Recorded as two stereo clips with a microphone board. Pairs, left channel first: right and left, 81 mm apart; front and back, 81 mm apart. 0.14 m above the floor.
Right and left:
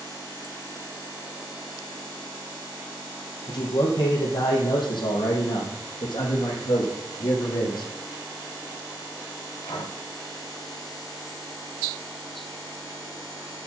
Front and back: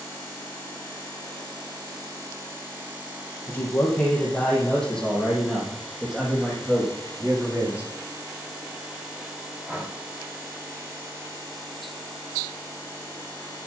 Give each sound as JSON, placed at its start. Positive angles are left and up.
{"t": 3.5, "sound": "a man speaking", "azimuth_deg": -70, "distance_m": 3.5}
{"t": 9.7, "sound": "breathing", "azimuth_deg": -100, "distance_m": 4.0}